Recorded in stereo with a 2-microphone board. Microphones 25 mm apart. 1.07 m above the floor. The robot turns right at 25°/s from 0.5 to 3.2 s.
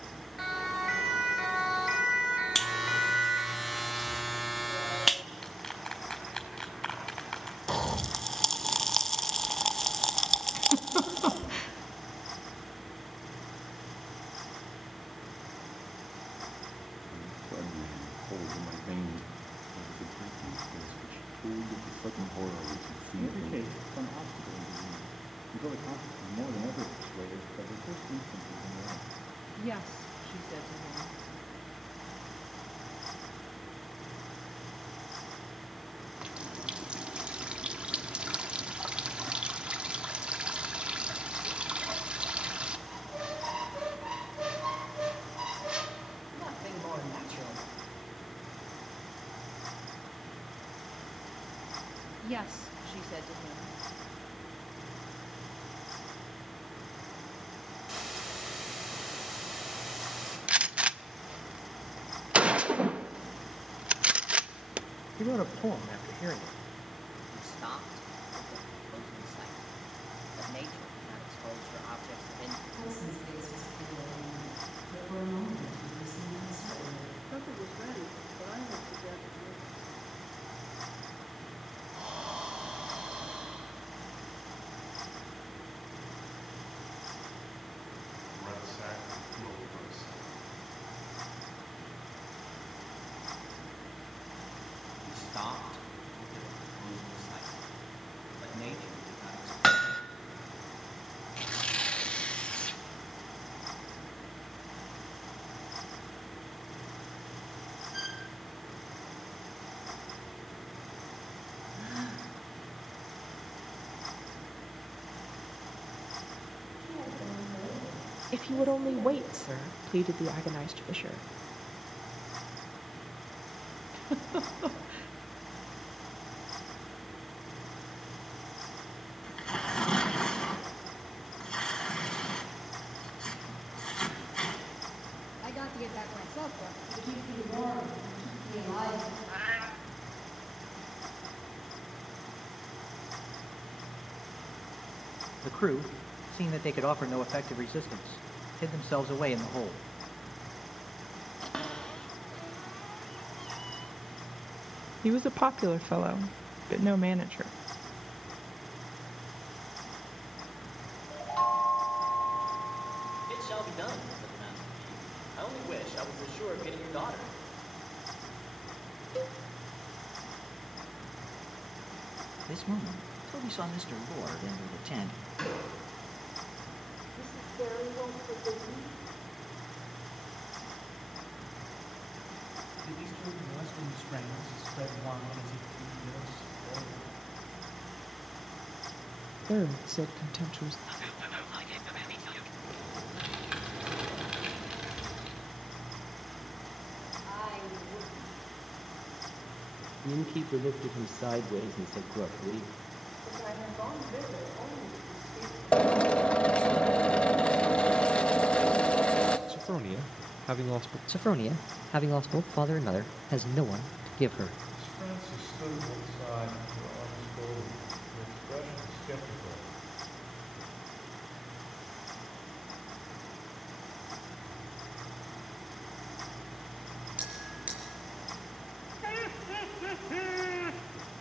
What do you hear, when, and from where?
0.4 s a siren: 15° right (ahead or behind), 5 m; by 3.5 s 45° right (ahead or behind), 3 m
2.5 s a buzzer: 15° left (ahead or behind), 0.7 m; by 5.2 s centre (ahead or behind), 0.7 m
5.4 s a clap: 20° left (ahead or behind), 6 m
7.7 s a pop: 10° left (ahead or behind), 0.6 m
10.6 s a giggle: 20° left (ahead or behind), 1.4 m
17.1 s a man speaking: 70° right (ahead or behind), 1.9 m
23.2 s a man speaking: 75° right (ahead or behind), 1.9 m
29.6 s a woman speaking: 20° left (ahead or behind), 1.6 m
36.1 s a running tap: 45° right (ahead or behind), 1.4 m
42.9 s a squeak: 35° right (ahead or behind), 1.9 m
46.3 s a man speaking: 50° right (ahead or behind), 5 m
52.2 s a woman speaking: 30° right (ahead or behind), 1.4 m
57.9 s a hiss: 10° right (ahead or behind), 5 m
60.5 s a gunshot: 50° right (ahead or behind), 0.5 m
65.2 s a man speaking: 70° left (ahead or behind), 1.1 m
67.3 s a man speaking: 25° right (ahead or behind), 2.5 m
72.8 s a woman speaking: 25° right (ahead or behind), 9.5 m
77.3 s a woman speaking: 50° right (ahead or behind), 2 m
81.9 s breathing: 40° right (ahead or behind), 3.5 m
88.4 s a man speaking: 10° right (ahead or behind), 8 m
95.0 s a man speaking: 15° right (ahead or behind), 6.5 m
99.6 s hammering: 10° left (ahead or behind), 1.7 m
101.4 s tearing paper: 50° left (ahead or behind), 1.4 m
107.9 s a squeak: centre (ahead or behind), 1.1 m
111.7 s a gasp: 70° right (ahead or behind), 6 m
116.8 s a woman speaking: 50° right (ahead or behind), 7 m
118.3 s a woman speaking: 30° right (ahead or behind), 0.8 m
123.9 s a giggle: 75° right (ahead or behind), 1.4 m
129.2 s tearing paper: 25° left (ahead or behind), 3 m
135.4 s a woman speaking: 60° left (ahead or behind), 2 m
136.9 s a woman speaking: 5° right (ahead or behind), 7 m
139.3 s a cat meowing: 45° right (ahead or behind), 0.7 m
145.4 s a man speaking: 65° left (ahead or behind), 1.0 m
151.4 s a cupboard door: 30° left (ahead or behind), 1.1 m
155.0 s a woman speaking: 60° right (ahead or behind), 0.5 m
161.1 s a chime: 50° left (ahead or behind), 2.0 m
163.3 s a man speaking: 25° left (ahead or behind), 4.5 m
169.2 s a cowbell: centre (ahead or behind), 1.1 m
172.5 s a man speaking: 40° right (ahead or behind), 1.5 m
175.4 s a gunshot: 20° left (ahead or behind), 8 m
177.2 s a woman speaking: 40° left (ahead or behind), 3.5 m
182.8 s a man speaking: 15° right (ahead or behind), 6.5 m
189.5 s a woman speaking: 25° right (ahead or behind), 0.9 m
190.9 s whispering: 40° right (ahead or behind), 0.5 m
192.6 s typing on a keyboard: 35° right (ahead or behind), 3.5 m
197.3 s a woman speaking: 20° right (ahead or behind), 5 m
200.0 s a woman speaking: 40° right (ahead or behind), 1.0 m
203.2 s a woman speaking: 35° right (ahead or behind), 6 m
205.7 s a drill: 50° left (ahead or behind), 1.1 m
209.5 s a man speaking: 30° right (ahead or behind), 0.5 m
211.1 s a man speaking: 55° left (ahead or behind), 0.6 m
214.7 s a man speaking: 15° right (ahead or behind), 4.5 m
227.2 s a bell: 65° right (ahead or behind), 5.5 m
229.0 s laughter: 60° left (ahead or behind), 1.9 m